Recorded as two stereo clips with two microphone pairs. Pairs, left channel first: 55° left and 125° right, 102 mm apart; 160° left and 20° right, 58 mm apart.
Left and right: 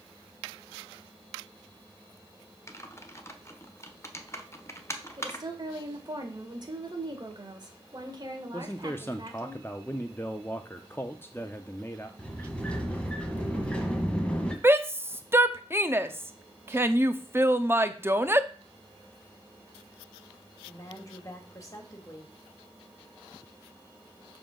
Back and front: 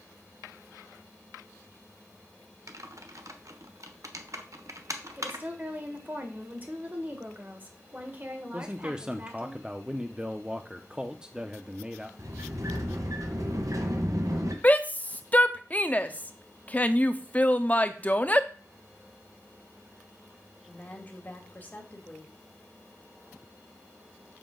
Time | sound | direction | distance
2.7 | typing on a keyboard | 5° right | 0.9 m
5.2 | a woman speaking | 80° right | 1.7 m
8.5 | a man speaking | 30° left | 0.6 m
12.2 | a sliding door | 25° right | 1.4 m
14.6 | a shout | 165° right | 0.7 m
20.7 | a woman speaking | 105° left | 1.8 m